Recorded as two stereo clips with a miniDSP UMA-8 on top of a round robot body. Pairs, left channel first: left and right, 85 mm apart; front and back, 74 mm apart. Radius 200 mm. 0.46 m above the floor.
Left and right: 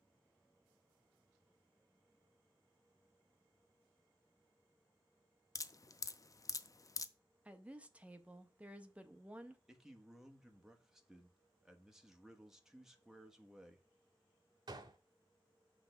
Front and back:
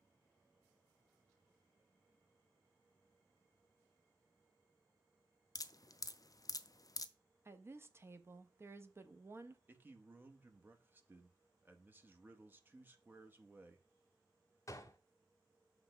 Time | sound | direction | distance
5.5 | dripping | 40° left | 0.5 m
7.5 | a woman speaking | 155° right | 1.0 m
9.7 | a man speaking | 170° right | 1.3 m
14.7 | a gunshot | 50° right | 0.5 m